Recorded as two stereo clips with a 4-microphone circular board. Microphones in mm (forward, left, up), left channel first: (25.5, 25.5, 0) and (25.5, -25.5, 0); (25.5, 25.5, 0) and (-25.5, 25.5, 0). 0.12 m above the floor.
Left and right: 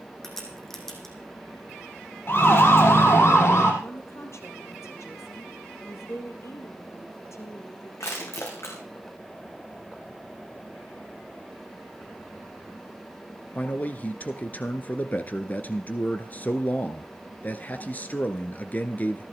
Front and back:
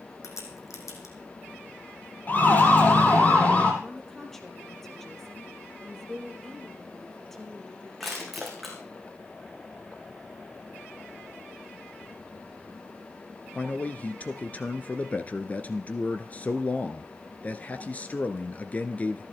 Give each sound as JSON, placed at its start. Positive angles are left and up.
{"t": 0.2, "sound": "a crack", "azimuth_deg": 10, "distance_m": 3.5}
{"t": 2.3, "sound": "a siren", "azimuth_deg": 50, "distance_m": 3.5}
{"t": 3.8, "sound": "a woman speaking", "azimuth_deg": 85, "distance_m": 3.5}
{"t": 8.0, "sound": "crushing", "azimuth_deg": 90, "distance_m": 5.5}
{"t": 13.6, "sound": "a man speaking", "azimuth_deg": 50, "distance_m": 1.4}